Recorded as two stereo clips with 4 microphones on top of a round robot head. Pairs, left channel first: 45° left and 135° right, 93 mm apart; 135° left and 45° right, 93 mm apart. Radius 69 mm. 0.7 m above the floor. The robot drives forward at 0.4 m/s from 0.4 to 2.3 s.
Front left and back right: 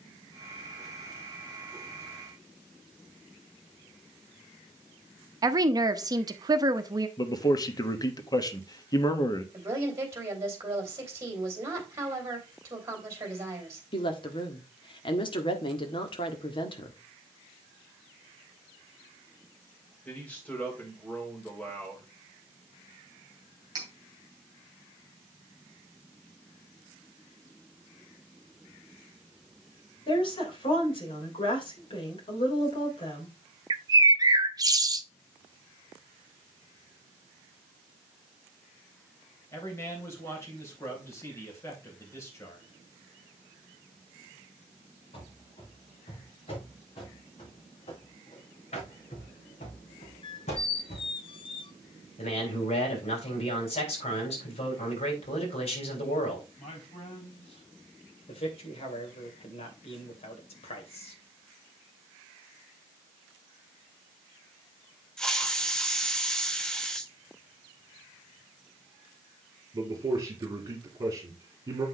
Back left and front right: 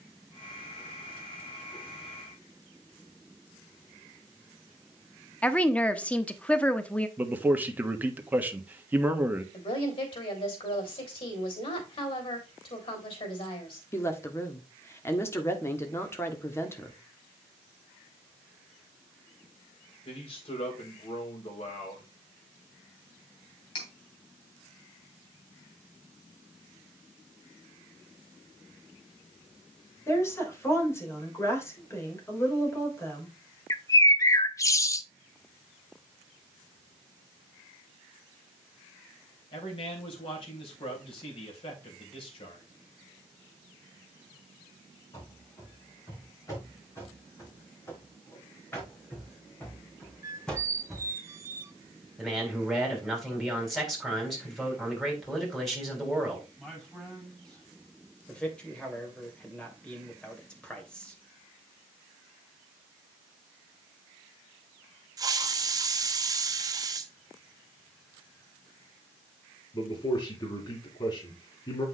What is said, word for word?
Every nerve seemed to quiver with weary. But before she could repeat the question, he murmured. The brilliant victory of this girl of sixteen was not, however, to accomplish her desires. She left the room, and Mister Redmayne did not try to prevent her. Then he stood up and groaned aloud. There sat Phronsie on a grassy bank a little above them. Every man was watching the scrub to see the effect of the discharge. The man who read of nothing beyond sex crimes could vote on the great political issues of the world. My friends. The victory, however, had not been without its price. But before she could repeat the question, he murmured.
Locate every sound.
5.4 s a woman speaking: 155° right, 0.8 m
7.2 s a man speaking: 20° left, 1.3 m
9.5 s a woman speaking: 165° left, 3 m
13.9 s a woman speaking: 75° left, 1.5 m
20.1 s a man speaking: 120° left, 3.5 m
23.8 s cutlery clinking: 170° left, 2.5 m
30.1 s a woman speaking: 75° left, 3.5 m
33.7 s a bird: 175° right, 0.7 m
39.5 s a man speaking: 110° left, 3.5 m
45.1 s running footsteps: 80° left, 5.5 m; by 51.1 s 45° left, 2.5 m
50.2 s a squeak: 15° left, 0.6 m
52.2 s a man speaking: 50° left, 4 m
56.6 s a man speaking: 55° left, 7 m
58.3 s a man speaking: 60° left, 3 m
65.2 s a hiss: 35° right, 1.1 m
69.7 s a man speaking: 175° left, 2.5 m